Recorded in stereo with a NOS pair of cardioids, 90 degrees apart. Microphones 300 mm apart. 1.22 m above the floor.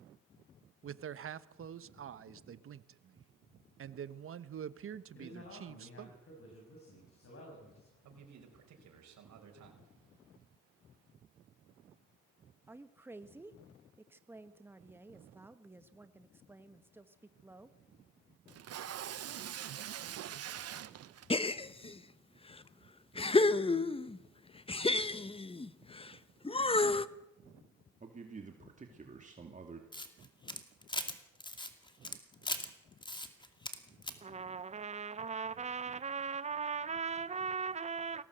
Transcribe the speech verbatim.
With their half-closed eyes, they blinked at me. And then one who appeared to be their chief spoke. I'll give you the particulars some other time. Are you crazy? Exclaimed Thénardier as loudly as one can exclaim and still speak low. I'll give you the particulars some other time.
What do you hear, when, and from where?
0.8 s a man speaking: 45° right, 1.2 m
5.2 s a man speaking: 50° left, 8 m
8.0 s a man speaking: 70° right, 5 m
12.7 s a woman speaking: 5° right, 1.3 m
18.5 s tape being pulled: 55° right, 1.1 m
21.3 s a gasp: 20° left, 0.8 m
28.0 s a man speaking: 25° right, 2.5 m
29.9 s a camera shutter: 15° left, 2.5 m
34.2 s a trumpet: 25° right, 0.8 m